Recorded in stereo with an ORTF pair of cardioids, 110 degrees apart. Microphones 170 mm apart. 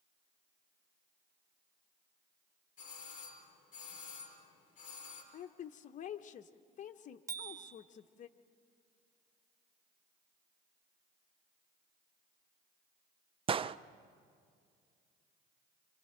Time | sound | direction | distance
2.8 | a doorbell | 50° left | 6 m
5.3 | a woman speaking | 50° left | 0.9 m
7.3 | a bicycle bell | 20° right | 2 m
13.5 | a gunshot | 30° right | 0.5 m